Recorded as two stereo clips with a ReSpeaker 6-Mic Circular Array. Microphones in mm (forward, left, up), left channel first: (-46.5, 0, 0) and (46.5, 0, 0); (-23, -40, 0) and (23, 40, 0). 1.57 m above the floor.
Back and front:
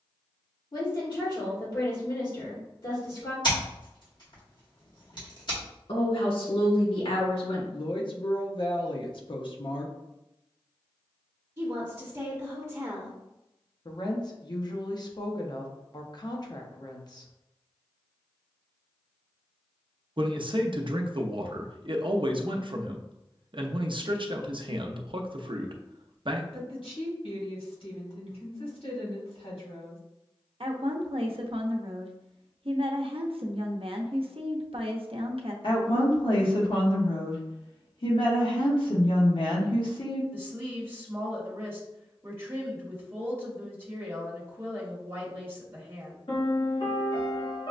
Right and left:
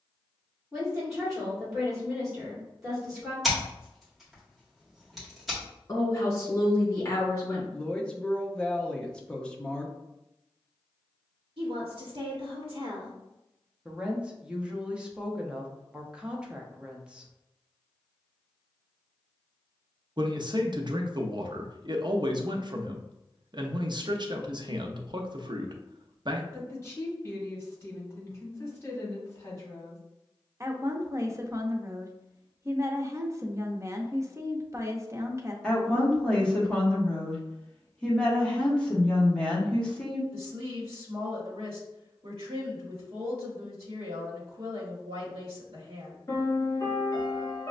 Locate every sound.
0.7 s a woman speaking: 145° left, 1.9 m
3.4 s scissors: 150° left, 1.6 m
5.9 s a woman speaking: straight behind, 1.7 m
7.7 s a woman speaking: 160° left, 0.8 m
11.6 s a woman speaking: 50° left, 0.9 m
13.8 s a woman speaking: 140° left, 0.8 m
20.2 s a man speaking: 25° left, 0.5 m
26.5 s a woman speaking: straight behind, 1.5 m
30.6 s a woman speaking: 5° left, 0.6 m
35.6 s a woman speaking: 160° left, 1.1 m
40.3 s a woman speaking: 65° left, 1.0 m
46.3 s a piano: 175° right, 1.8 m